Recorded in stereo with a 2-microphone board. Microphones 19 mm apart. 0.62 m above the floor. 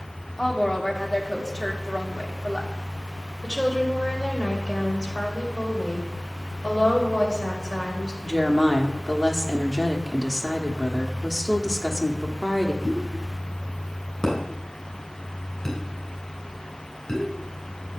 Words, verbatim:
All moreover had their coats turned the wrong way for love. The children were in their nightgowns, hardly full awake. A low voice outside. Jeremiah, the less energetic and decided brother, was still discussing the propriety.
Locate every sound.
0.4 s a woman speaking: 45° left (ahead or behind), 1.6 m
3.4 s a woman speaking: 40° left (ahead or behind), 3.5 m
8.2 s a woman speaking: 30° left (ahead or behind), 1.2 m
12.8 s a pop: 35° left (ahead or behind), 3 m